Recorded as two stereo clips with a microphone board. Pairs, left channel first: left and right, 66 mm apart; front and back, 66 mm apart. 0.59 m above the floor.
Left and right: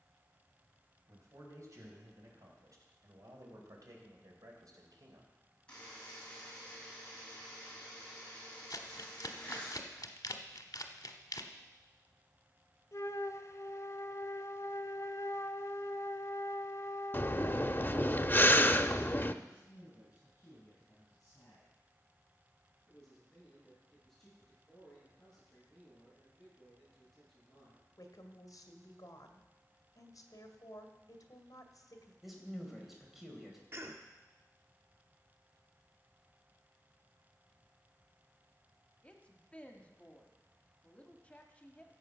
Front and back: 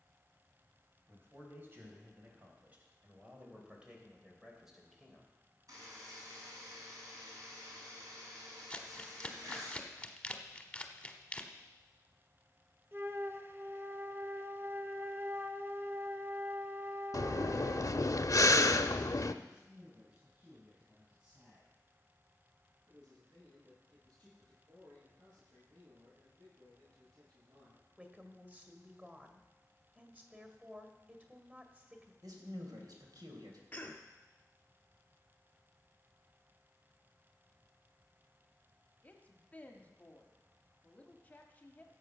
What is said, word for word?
When four days' journey had been accomplished, and while they were partaking of their breakfast in Cana, peculiar sounded sad. It was his opinion that it was cheaper to quarry and concentrate mealwork in a big way than to attend to mine. Wakem will soon be gone, hence therefore it will not signify. This maneuver is peculiar to It's Ben's boy, the little chap she hit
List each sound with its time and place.
1.1 s a man speaking: 125° right, 4 m; by 5.3 s 90° right, 3 m
5.7 s a buzzer: 160° left, 4.5 m
8.7 s crumpling: 75° left, 1.1 m
12.9 s a flute: 130° left, 0.7 m
17.1 s breathing: 30° left, 0.6 m
19.4 s a man speaking: 120° left, 4.5 m
22.9 s a man speaking: 165° left, 8.5 m
28.0 s a woman speaking: 115° left, 2.0 m
32.2 s a man speaking: 175° right, 3 m
33.7 s a cough: 55° right, 1.7 m
39.0 s a woman speaking: 35° left, 1.3 m